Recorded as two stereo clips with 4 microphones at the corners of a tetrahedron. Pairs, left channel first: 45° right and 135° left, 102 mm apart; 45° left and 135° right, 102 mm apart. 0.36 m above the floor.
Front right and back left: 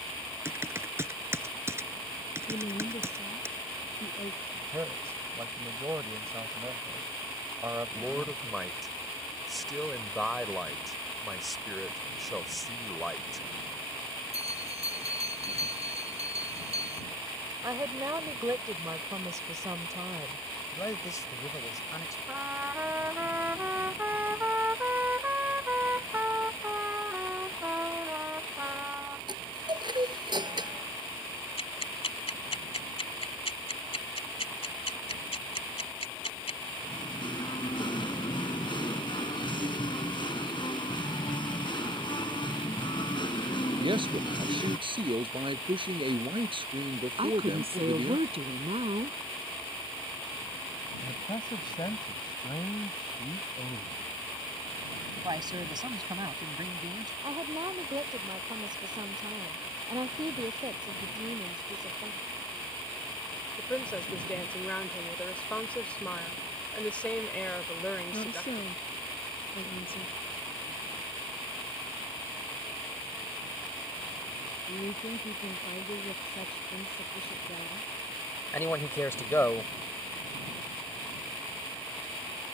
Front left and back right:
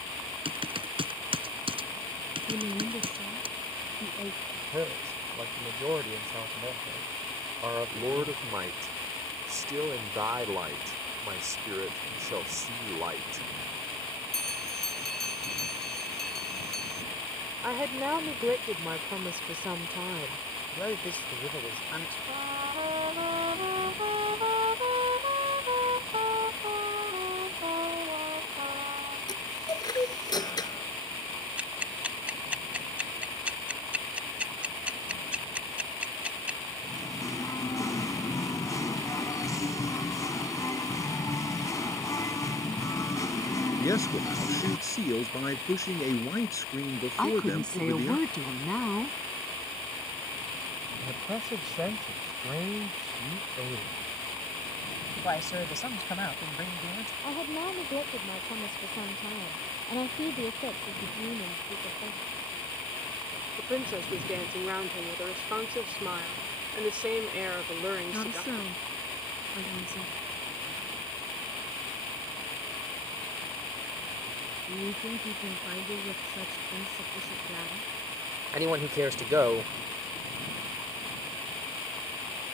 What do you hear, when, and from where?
0.5 s typing on a keyboard: 160° right
2.5 s a woman speaking: 45° right
4.5 s a man speaking: straight behind
7.9 s a man speaking: 135° right
14.3 s a bell: 130° left
17.6 s a woman speaking: 160° left
20.7 s a man speaking: 20° right
22.3 s a trumpet: 155° right
29.3 s a chime: 95° left
31.6 s ticking: 60° right
36.8 s singing: 10° right
43.8 s a man speaking: 105° left
47.2 s a woman speaking: 125° left
51.0 s a man speaking: 50° right
55.2 s a man speaking: 100° left
57.2 s a woman speaking: 90° left
63.6 s a woman speaking: 90° right
68.1 s a woman speaking: 20° right
74.7 s a woman speaking: 45° right
78.5 s a man speaking: 95° right